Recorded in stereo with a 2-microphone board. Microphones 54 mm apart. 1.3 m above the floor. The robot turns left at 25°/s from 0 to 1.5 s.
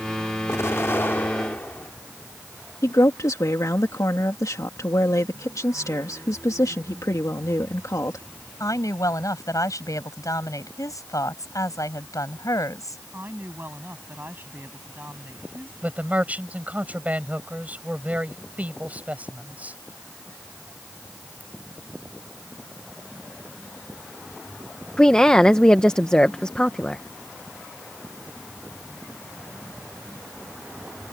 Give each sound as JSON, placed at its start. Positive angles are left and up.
{"t": 0.5, "sound": "an explosion", "side_deg": 55}
{"t": 2.8, "sound": "a woman speaking", "side_deg": 75}
{"t": 8.6, "sound": "a woman speaking", "side_deg": 90}
{"t": 13.1, "sound": "a woman speaking", "side_deg": -40}
{"t": 15.8, "sound": "a man speaking", "side_deg": -25}
{"t": 21.4, "sound": "a ringtone", "side_deg": 30}
{"t": 25.0, "sound": "a woman speaking", "side_deg": 15}